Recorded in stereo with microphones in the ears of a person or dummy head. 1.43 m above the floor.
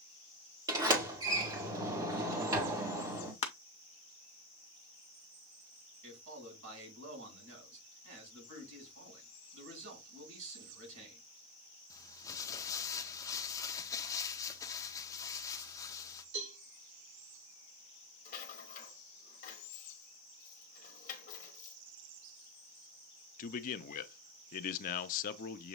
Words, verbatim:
if followed by a blow on the nose as the brute is falling, the result will be sooner attained. To begin with, it is now several years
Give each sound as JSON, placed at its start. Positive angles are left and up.
{"t": 0.7, "sound": "a sliding door", "side_deg": -20, "distance_m": 1.6}
{"t": 3.4, "sound": "crushing", "side_deg": 35, "distance_m": 0.5}
{"t": 6.0, "sound": "a man speaking", "side_deg": -75, "distance_m": 5.0}
{"t": 11.9, "sound": "crumpling", "side_deg": 20, "distance_m": 0.6}
{"t": 16.3, "sound": "a cowbell", "side_deg": -75, "distance_m": 3.0}
{"t": 18.2, "sound": "a rattle", "side_deg": 50, "distance_m": 1.5}
{"t": 23.4, "sound": "a man speaking", "side_deg": 50, "distance_m": 0.5}